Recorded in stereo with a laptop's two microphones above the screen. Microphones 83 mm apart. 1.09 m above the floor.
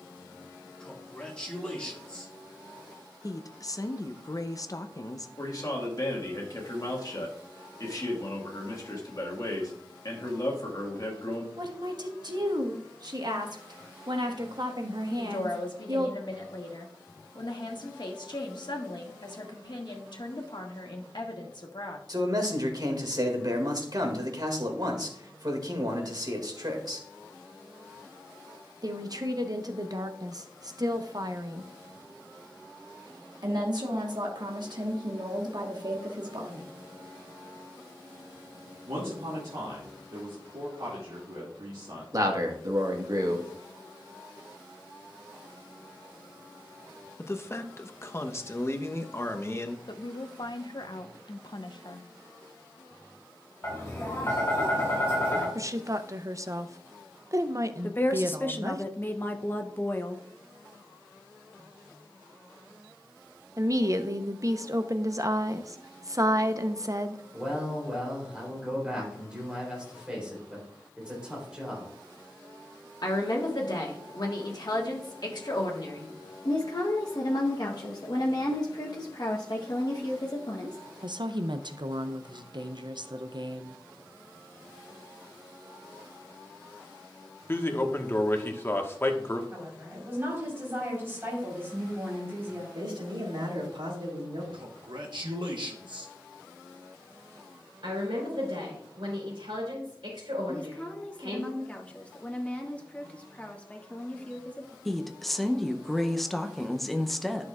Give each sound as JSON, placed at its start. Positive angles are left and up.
{"t": 0.8, "sound": "a man speaking", "side_deg": 10, "distance_m": 1.9}
{"t": 3.2, "sound": "a woman speaking", "side_deg": 45, "distance_m": 0.5}
{"t": 5.4, "sound": "a man speaking", "side_deg": 45, "distance_m": 1.6}
{"t": 11.6, "sound": "a woman speaking", "side_deg": -55, "distance_m": 1.3}
{"t": 15.1, "sound": "a woman speaking", "side_deg": 60, "distance_m": 1.6}
{"t": 22.1, "sound": "a man speaking", "side_deg": -50, "distance_m": 1.8}
{"t": 28.8, "sound": "a woman speaking", "side_deg": -50, "distance_m": 0.9}
{"t": 33.4, "sound": "a woman speaking", "side_deg": -55, "distance_m": 1.2}
{"t": 38.9, "sound": "a man speaking", "side_deg": -65, "distance_m": 2.0}
{"t": 42.1, "sound": "a man speaking", "side_deg": -45, "distance_m": 1.5}
{"t": 47.2, "sound": "a man speaking", "side_deg": 30, "distance_m": 0.9}
{"t": 49.9, "sound": "a woman speaking", "side_deg": 60, "distance_m": 0.7}
{"t": 53.6, "sound": "tapping", "side_deg": 30, "distance_m": 3.5}
{"t": 55.5, "sound": "a woman speaking", "side_deg": -40, "distance_m": 0.6}
{"t": 57.8, "sound": "a woman speaking", "side_deg": 25, "distance_m": 0.6}
{"t": 63.6, "sound": "a woman speaking", "side_deg": -40, "distance_m": 0.7}
{"t": 67.3, "sound": "a man speaking", "side_deg": -10, "distance_m": 3.5}
{"t": 73.0, "sound": "a woman speaking", "side_deg": 55, "distance_m": 1.4}
{"t": 76.5, "sound": "a woman speaking", "side_deg": 50, "distance_m": 1.0}
{"t": 81.0, "sound": "a woman speaking", "side_deg": -60, "distance_m": 0.5}
{"t": 87.5, "sound": "a man speaking", "side_deg": 25, "distance_m": 1.2}
{"t": 89.5, "sound": "a woman speaking", "side_deg": -30, "distance_m": 3.5}
{"t": 92.8, "sound": "a man speaking", "side_deg": -75, "distance_m": 3.0}
{"t": 94.5, "sound": "a man speaking", "side_deg": -65, "distance_m": 1.1}
{"t": 97.8, "sound": "a woman speaking", "side_deg": -85, "distance_m": 4.0}
{"t": 100.5, "sound": "a woman speaking", "side_deg": 15, "distance_m": 1.5}
{"t": 104.8, "sound": "a woman speaking", "side_deg": 0, "distance_m": 0.5}